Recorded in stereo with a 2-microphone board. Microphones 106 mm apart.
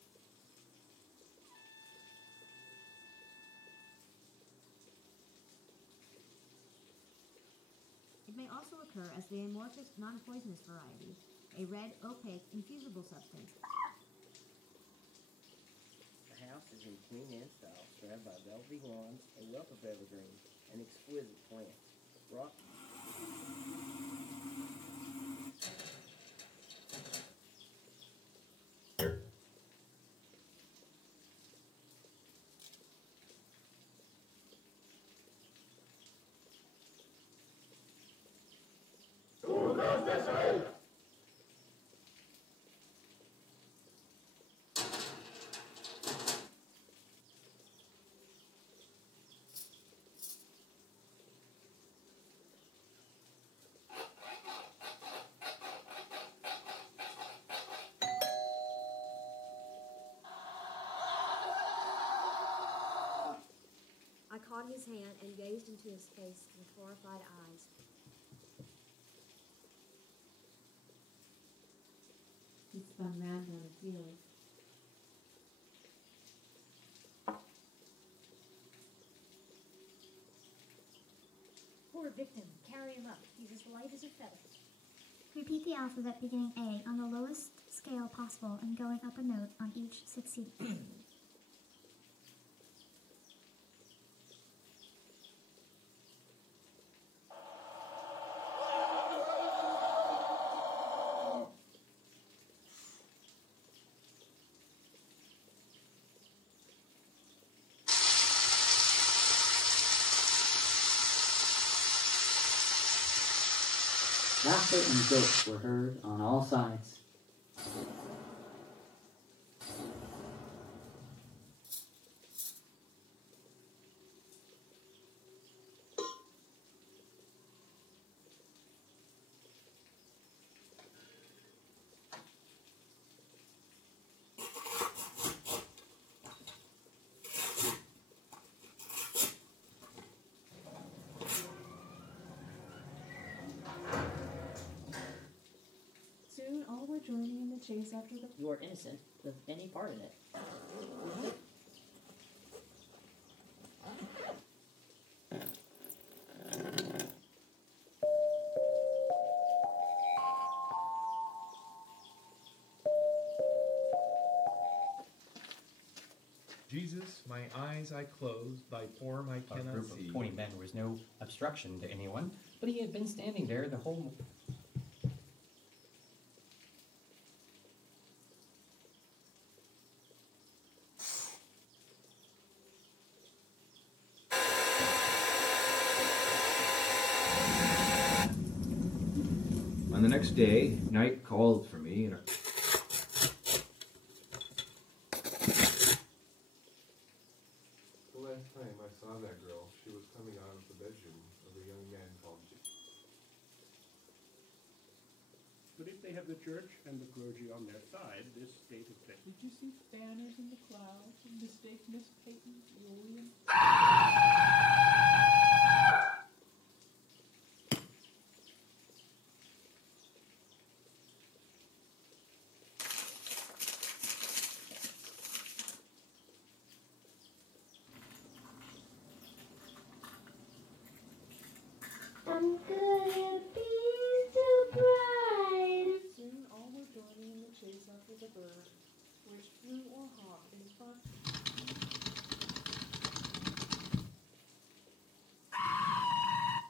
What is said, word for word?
It may also occur as the amorphous non-poisonous variety, a red, opaque, infusible substance. The house is in Queen Anne style, surrounded by velvety lawns, a wealth of evergreens, and exquisite plants. Rock. I caught his hand and gazed into his face with horrified eyes. He spun round on his heels. Poor victim. Carry him up. He's as light as a feather. Repeat the alphabet beginning A on the lowest scale possible and going up a note on each succeeding. Laughter and jokes were heard on all sides. All were joining in the chase after the... You are innocent of any part in it. Jesus, my eyes I close, thy form I cannot see. A group of twenty men was no obstruction to anyone, but he had been standing there the whole... On the next day, night called for me, and the last time I saw that girl, she was coming out of the bedroom of a young man called Jim. But if they have the church and the clergy on their side, this state of things. Did you see banners in the clouds and mistake Miss Peyton's Julian? I'm gonna be so bright. Soon all were joining in the chase after the bird, which flew or hopped in front.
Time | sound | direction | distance
1.4 | a trumpet | 25° right (ahead or behind) | 1.9 m
8.3 | a woman speaking | 20° left (ahead or behind) | 1.3 m
13.6 | a bird | 25° right (ahead or behind) | 1.4 m
16.3 | a man speaking | 15° right (ahead or behind) | 2 m
22.6 | sawing | 35° left (ahead or behind) | 1.6 m
25.6 | a cupboard door | 60° left (ahead or behind) | 0.6 m
29.0 | a clunk | 5° right (ahead or behind) | 0.9 m
32.6 | a crack | 40° right (ahead or behind) | 1.8 m
39.4 | a shout | 10° left (ahead or behind) | 1.3 m
44.8 | a cupboard door | 5° left (ahead or behind) | 1.3 m
49.5 | cutlery clinking | 45° right (ahead or behind) | 1.6 m
53.9 | an alarm clock | 15° right (ahead or behind) | 5.5 m
58.0 | a doorbell | 35° right (ahead or behind) | 3 m
60.2 | a scream | 45° right (ahead or behind) | 3.5 m
64.3 | a woman speaking | 5° right (ahead or behind) | 1.2 m
67.8 | knocking | 25° right (ahead or behind) | 3 m
72.7 | a woman speaking | 15° left (ahead or behind) | 4.5 m
77.3 | a thud | 45° right (ahead or behind) | 3 m
81.9 | a woman speaking | 25° right (ahead or behind) | 3 m
85.3 | a woman speaking | 20° left (ahead or behind) | 1.1 m
90.6 | throat clearing | 85° right | 0.9 m
97.3 | a scream | 30° right (ahead or behind) | 3 m
102.7 | breathing | 15° left (ahead or behind) | 5.5 m
107.9 | frying | 10° left (ahead or behind) | 1.6 m
114.4 | a man speaking | 25° right (ahead or behind) | 4.5 m
117.6 | an explosion | 5° right (ahead or behind) | 2.5 m
121.6 | cutlery clinking | 50° right (ahead or behind) | 1.3 m
126.0 | a cowbell | 10° left (ahead or behind) | 1.3 m
130.8 | a clunk | 15° right (ahead or behind) | 6 m
134.4 | tearing paper | 20° left (ahead or behind) | 4.5 m
140.5 | a sliding door | centre (ahead or behind) | 5.5 m
146.3 | a woman speaking | 25° right (ahead or behind) | 3 m
148.4 | a man speaking | 30° right (ahead or behind) | 2.5 m
150.3 | a zipper | 75° right (ahead or behind) | 2 m
155.3 | dripping | 15° right (ahead or behind) | 1.0 m
158.0 | an alarm | 20° left (ahead or behind) | 1.7 m
165.0 | footsteps | 45° right (ahead or behind) | 1.5 m
166.7 | a man speaking | 10° left (ahead or behind) | 2 m
169.5 | a man speaking | 5° left (ahead or behind) | 3.5 m
174.2 | knocking | centre (ahead or behind) | 2 m
181.0 | breathing | 25° left (ahead or behind) | 2 m
184.3 | a hair dryer | 5° right (ahead or behind) | 1.2 m
187.3 | a crack | 15° left (ahead or behind) | 3 m
189.9 | a man speaking | 15° left (ahead or behind) | 4 m
192.3 | tearing paper | 60° left (ahead or behind) | 0.5 m
195.1 | writing | 10° right (ahead or behind) | 0.6 m
198.1 | a man speaking | 10° right (ahead or behind) | 6.5 m
202.6 | a bell | 70° right (ahead or behind) | 3 m
205.8 | a man speaking | 20° right (ahead or behind) | 2 m
209.2 | a woman speaking | 40° right (ahead or behind) | 3 m
213.5 | a scream | 15° right (ahead or behind) | 1.2 m
217.7 | breaking glass | 25° left (ahead or behind) | 1.7 m
222.8 | crumpling | 15° left (ahead or behind) | 4 m
227.9 | cutlery clinking | 15° left (ahead or behind) | 6.5 m
232.3 | singing | 25° right (ahead or behind) | 1.9 m
236.1 | a woman speaking | 45° right (ahead or behind) | 4 m
241.1 | typing on a keyboard | 10° left (ahead or behind) | 1.5 m
245.5 | a scream | 20° left (ahead or behind) | 1.1 m